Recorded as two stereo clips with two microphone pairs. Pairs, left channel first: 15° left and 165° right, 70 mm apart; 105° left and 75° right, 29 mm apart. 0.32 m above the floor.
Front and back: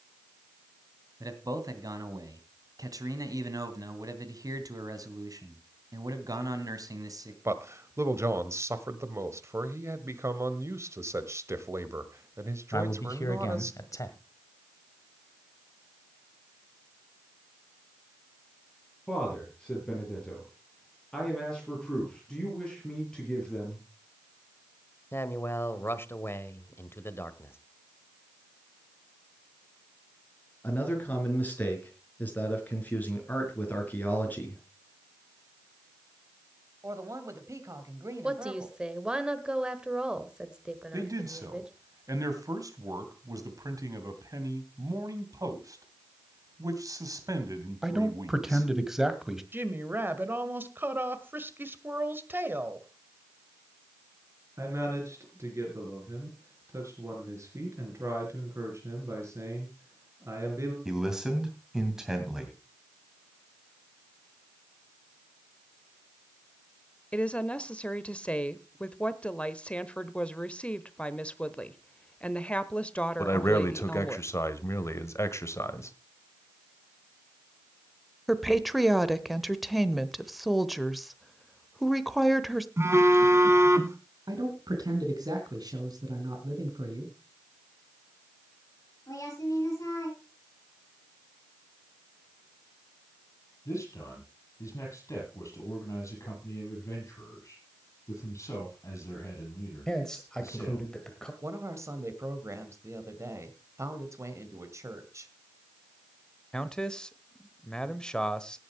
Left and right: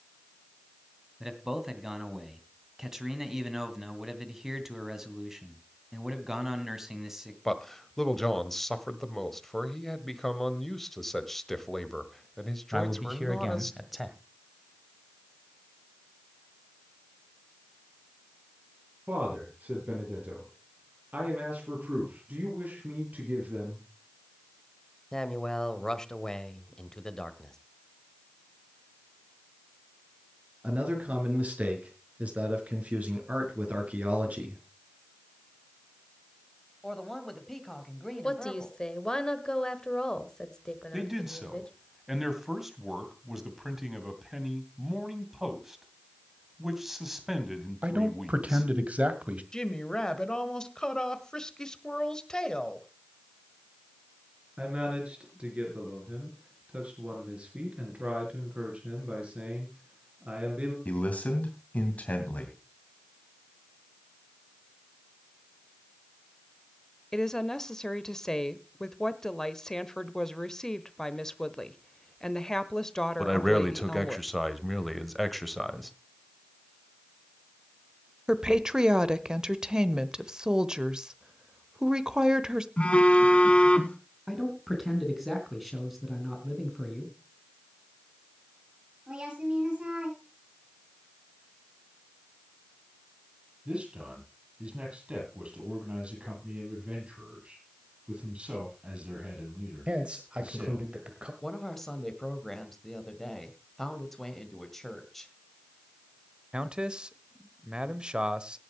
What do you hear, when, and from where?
1.2 s a man speaking: 150° right, 2.5 m
7.5 s a man speaking: 175° right, 1.3 m
12.7 s a man speaking: 10° left, 1.6 m
19.1 s a man speaking: 60° right, 6.5 m
25.1 s a man speaking: 45° left, 1.3 m
30.6 s a man speaking: 45° right, 5 m
36.8 s a man speaking: 175° right, 2 m
38.2 s a woman speaking: 135° left, 1.3 m
40.9 s a man speaking: 150° right, 2.5 m
47.8 s a man speaking: 80° right, 1.7 m
49.5 s a woman speaking: 160° left, 1.6 m
54.6 s a man speaking: 120° right, 4.5 m
60.9 s a man speaking: 115° left, 2.5 m
67.1 s a woman speaking: 60° left, 0.9 m
73.2 s a man speaking: 15° left, 1.4 m
78.3 s a woman speaking: 75° right, 0.9 m
82.8 s a phone buzzing: 150° left, 1.4 m
84.3 s a man speaking: 160° right, 3 m
89.1 s a woman speaking: 20° right, 6.5 m
93.7 s a man speaking: 30° right, 9.5 m
99.9 s a man speaking: 60° right, 1.5 m
101.4 s a woman speaking: 175° right, 1.9 m
106.5 s a man speaking: 55° right, 1.0 m